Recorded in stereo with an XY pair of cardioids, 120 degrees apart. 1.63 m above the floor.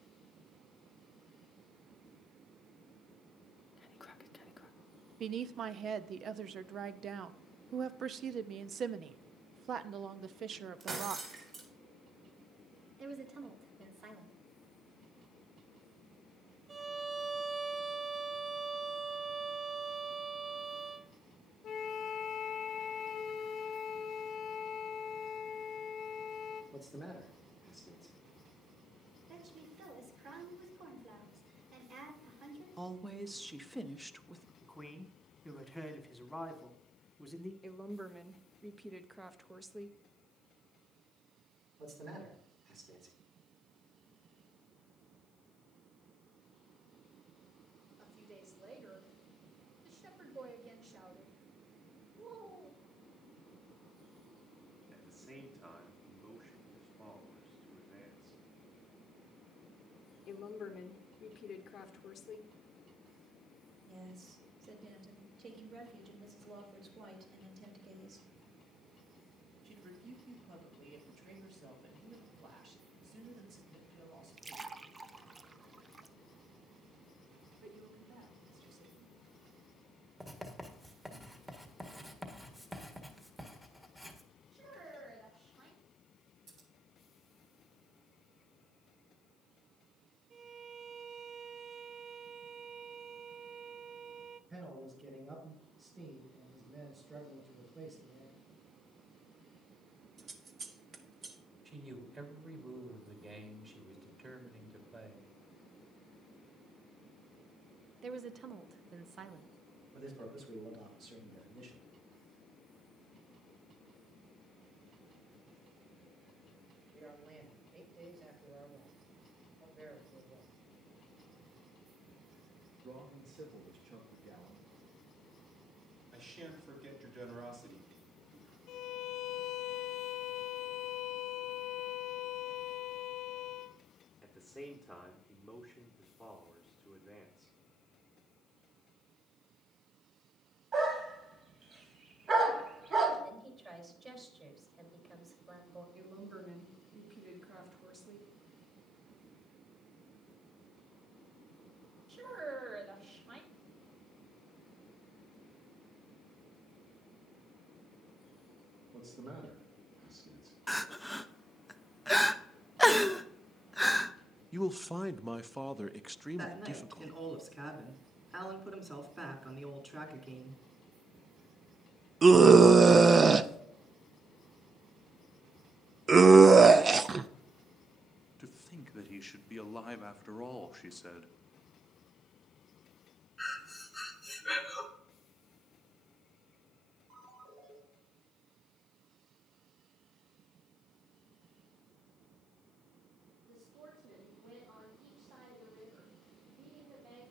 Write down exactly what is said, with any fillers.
Canny crack, canny crack. Beneath my head, the others are dragged down, who have preceded me in simony, flattened along the fissure of the rock. There was a tumult and silence. What's the matter? asked Nancy. Benjamin Phyllis crying with cornflowers and add a hundred. Always she finished with the Queen, who had heard of his arrival, was in the... A lumberman, repeated Kraft hoarsely. What's the matter? asked Nancy. A few days later, the shepherd boy again shouted, "Whoa!" At the same time, he motioned his followers to advance. A lumberman, repeated Kraft hoarsely. Yes, said Danton, taking refuge in Missus Lawford's white and intent gaze. She'd rebuke you publicly and betray herself and you in a flash, sooner than submit to a loss of time. But you will come back, Mister Sidney. Sure, that's fine. Pennell was getting up steam and his men struggling to replace the man. She knew every move of the game she was determining to play. There was a tumult, then silence. For this purpose, we went off a certain definition. We are landing eight days after our walk. How very good walk. Strong and simple, this chunk of gallant. I shan't forget your generosity. At the same time, he motioned his followers to advance. Then he tries gestures and becomes flamboyant. A lumberman, repeated Kraft hoarsely. Sure, that's fine. What's the matter? asked Nancy. You will find my father extremely that night, difficult. In Olaf's cabin, Alan put himself back on the old track again. To think that he should be alive after all, she said.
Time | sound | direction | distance
3.8 | whispering | 20° left | 0.9 m
5.2 | a woman speaking | 50° right | 0.7 m
10.8 | breaking glass | 45° right | 3.5 m
13.0 | a woman speaking | 45° right | 2.5 m
16.7 | a violin | 35° right | 0.9 m
21.6 | a flute | 50° left | 1.0 m
26.7 | a man speaking | 5° right | 1.4 m
29.3 | a woman speaking | 55° right | 4.5 m
32.8 | a woman speaking | 10° right | 1.0 m
34.6 | a man speaking | 5° left | 1.7 m
37.6 | a woman speaking | 10° right | 0.8 m
41.8 | a man speaking | 50° right | 6 m
48.0 | a woman speaking | 50° right | 3 m
54.9 | a man speaking | 25° right | 1.8 m
60.3 | a woman speaking | 50° left | 0.9 m
63.9 | a woman speaking | 50° right | 3 m
69.6 | a woman speaking | 65° right | 6 m
74.4 | a splash | 25° right | 0.6 m
77.6 | a woman speaking | 65° right | 3.5 m
80.2 | writing | 10° right | 1.6 m
84.5 | a woman speaking | 35° right | 4.5 m
86.5 | scissors | 55° right | 3 m
90.3 | a violin | 50° right | 0.6 m
94.5 | a man speaking | 25° right | 5 m
100.2 | scissors | 40° right | 1.3 m
101.7 | a man speaking | 30° right | 3.5 m
108.0 | a woman speaking | 50° right | 0.9 m
109.9 | a man speaking | 65° right | 5 m
116.9 | a man speaking | 35° right | 5.5 m
122.8 | a man speaking | 65° right | 1.8 m
126.1 | a man speaking | 45° right | 4.5 m
128.7 | a violin | 65° left | 0.5 m
134.2 | a man speaking | 15° right | 1.6 m
140.7 | a dog barking | 50° right | 4 m
143.2 | a woman speaking | 25° right | 3.5 m
145.9 | a woman speaking | 35° right | 2 m
152.1 | a woman speaking | 45° right | 3.5 m
158.9 | a man speaking | 45° right | 2 m
160.7 | crying | straight ahead | 0.6 m
164.5 | a man speaking | 5° right | 0.6 m
166.4 | a woman speaking | 15° right | 3 m
172.2 | a scream | 30° right | 0.5 m
178.4 | a man speaking | 10° left | 0.9 m
183.4 | breathing | 5° left | 1.2 m
187.1 | a ringtone | 70° right | 3 m
193.5 | a woman speaking | 70° right | 3 m